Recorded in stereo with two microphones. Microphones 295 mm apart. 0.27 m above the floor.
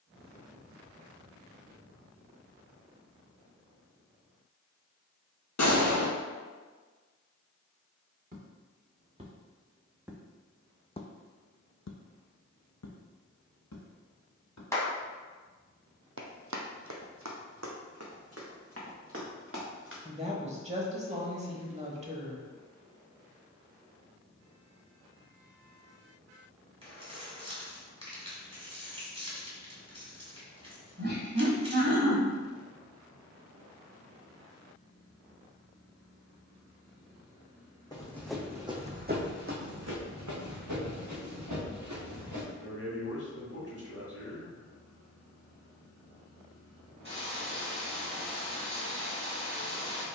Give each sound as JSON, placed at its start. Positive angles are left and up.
{"t": 5.6, "sound": "a gunshot", "side_deg": 75, "distance_m": 1.0}
{"t": 8.3, "sound": "footsteps", "side_deg": -30, "distance_m": 1.7}
{"t": 14.7, "sound": "a clap", "side_deg": 10, "distance_m": 1.8}
{"t": 16.2, "sound": "running footsteps", "side_deg": -65, "distance_m": 0.7}
{"t": 20.1, "sound": "a woman speaking", "side_deg": -20, "distance_m": 0.9}
{"t": 26.8, "sound": "keys jangling", "side_deg": -20, "distance_m": 1.6}
{"t": 31.0, "sound": "laughter", "side_deg": -35, "distance_m": 1.3}
{"t": 37.9, "sound": "running footsteps", "side_deg": 15, "distance_m": 1.2}
{"t": 42.5, "sound": "a man speaking", "side_deg": 50, "distance_m": 1.5}
{"t": 47.0, "sound": "frying", "side_deg": -40, "distance_m": 1.8}